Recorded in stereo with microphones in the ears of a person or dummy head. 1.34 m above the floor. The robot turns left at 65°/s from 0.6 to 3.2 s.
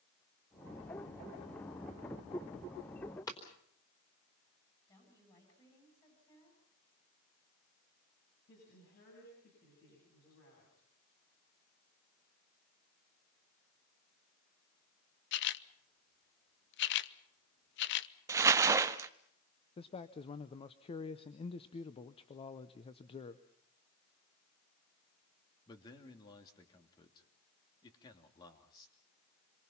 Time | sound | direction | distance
3.3 | hammering | 15° left (ahead or behind) | 4 m
4.9 | a woman speaking | 25° left (ahead or behind) | 8.5 m
8.5 | a woman speaking | 65° left (ahead or behind) | 10 m
15.3 | a camera shutter | 55° left (ahead or behind) | 0.7 m
18.3 | crumpling | 15° right (ahead or behind) | 0.8 m
19.8 | a man speaking | 30° left (ahead or behind) | 0.8 m
25.7 | a man speaking | 25° left (ahead or behind) | 3 m